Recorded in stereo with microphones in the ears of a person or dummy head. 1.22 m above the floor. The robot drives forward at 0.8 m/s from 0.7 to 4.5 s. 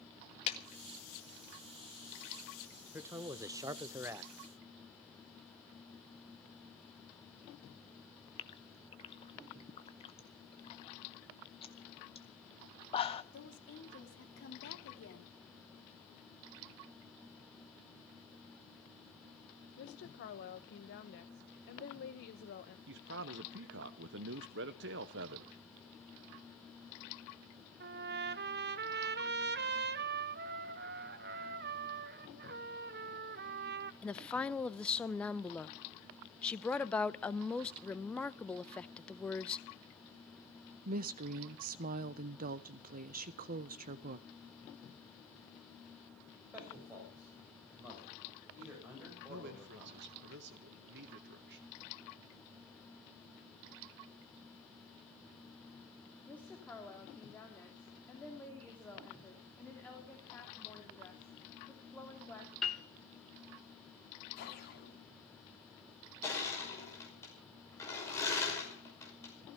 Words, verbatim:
Her tongue was as sharp as her axe. Those angels have come back again. Mister Carlyle came down next, and then Lady Isabel entered. He's proud as a peacock with a new spread of tail feathers. In the final of the Somnambula, she brought about a most remarkable effect at the words. Miss Green smiled indulgently as she closed her book. Special falls. Mother, either under or over phrases permissible in either direction. Mister Carlyle came down next, and then Lady Isabel entered, in an elegant half-mourning dress, with flowing black.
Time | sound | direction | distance
0.5 | a clap | 35° left (ahead or behind) | 1.9 m
2.9 | a man speaking | 10° right (ahead or behind) | 0.7 m
8.4 | a gasp | 25° left (ahead or behind) | 0.9 m
13.3 | a woman speaking | 60° left (ahead or behind) | 2.5 m
19.8 | a woman speaking | 55° left (ahead or behind) | 0.8 m
22.9 | a man speaking | 60° right (ahead or behind) | 0.8 m
27.8 | a trumpet | 50° right (ahead or behind) | 0.8 m
34.0 | a woman speaking | 5° left (ahead or behind) | 0.7 m
40.9 | a woman speaking | 45° right (ahead or behind) | 0.6 m
46.5 | a man speaking | 10° right (ahead or behind) | 6 m
49.3 | a man speaking | 60° right (ahead or behind) | 1.5 m
56.3 | a woman speaking | 5° left (ahead or behind) | 3 m
62.6 | a piano | centre (ahead or behind) | 0.9 m
64.4 | a whoosh | 55° left (ahead or behind) | 3 m
66.2 | crushing | 10° left (ahead or behind) | 5.5 m